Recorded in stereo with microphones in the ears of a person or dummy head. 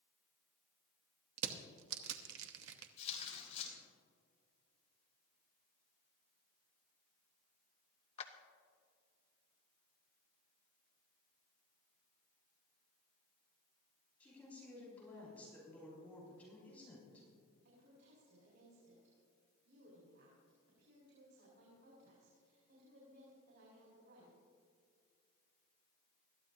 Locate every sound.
1.4 s crushing: 80° right, 0.9 m
3.0 s tearing paper: 40° left (ahead or behind), 4 m
8.2 s a clap: 35° left (ahead or behind), 1.0 m
14.2 s a woman speaking: 10° left (ahead or behind), 5.5 m
17.6 s a woman speaking: 70° right (ahead or behind), 4 m